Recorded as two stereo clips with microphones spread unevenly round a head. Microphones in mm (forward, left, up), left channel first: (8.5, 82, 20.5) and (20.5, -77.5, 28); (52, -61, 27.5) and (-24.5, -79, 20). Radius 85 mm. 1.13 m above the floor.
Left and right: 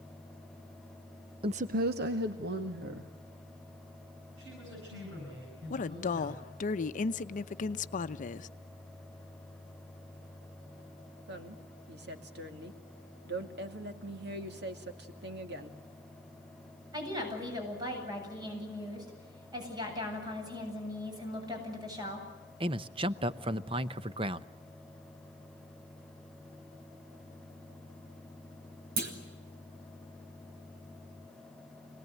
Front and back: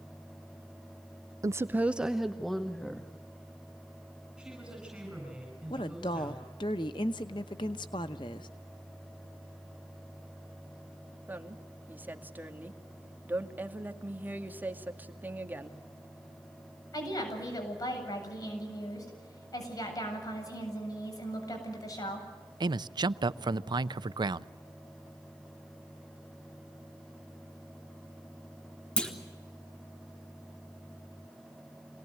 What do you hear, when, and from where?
1.4 s a woman speaking: 140° right, 0.6 m; by 3.1 s 70° right, 2 m
4.4 s a woman speaking: 90° right, 9.5 m
5.7 s a woman speaking: 60° left, 0.8 m
11.3 s a woman speaking: 100° right, 2.5 m
16.9 s a woman speaking: 20° right, 8 m
22.6 s a man speaking: 145° right, 0.7 m
29.0 s a clunk: 65° right, 3.5 m